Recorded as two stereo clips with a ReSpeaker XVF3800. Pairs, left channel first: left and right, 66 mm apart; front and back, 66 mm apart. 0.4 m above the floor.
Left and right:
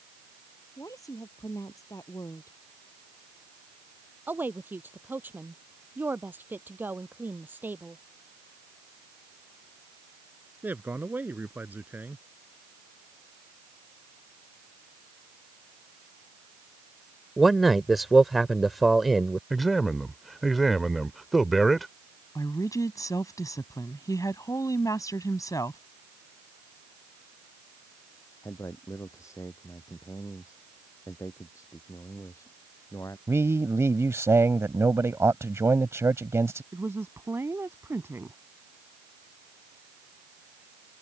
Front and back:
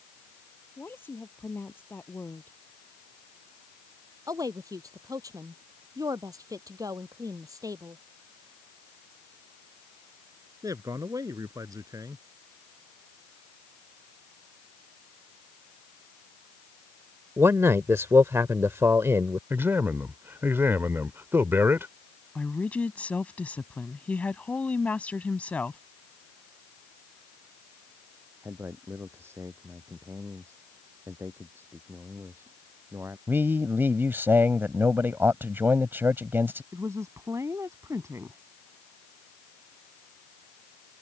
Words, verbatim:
Once you have pronounced that word. Away with you to the coachman. You're best fit to go and clean the stable. They have gone away, replied Zutang. One night this wolf happened to fall in with... Examine them, examine them, they'll bear it. By rigid self-discipline he had wholly mastered himself. Had but little to say to my companions, as they could speak no English, nor... We leave you saying that nobody ought to join the church against it. It was as plain as printing.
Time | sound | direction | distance
0.8 | a woman speaking | 60° left | ?
4.3 | a woman speaking | 150° right | ?
10.6 | a man speaking | 150° right | ?
17.4 | a man speaking | straight behind | ?
19.5 | a man speaking | straight behind | ?
22.4 | a woman speaking | 70° left | ?
28.4 | a man speaking | 130° left | ?
33.3 | a man speaking | 125° right | ?
36.7 | a woman speaking | 140° right | ?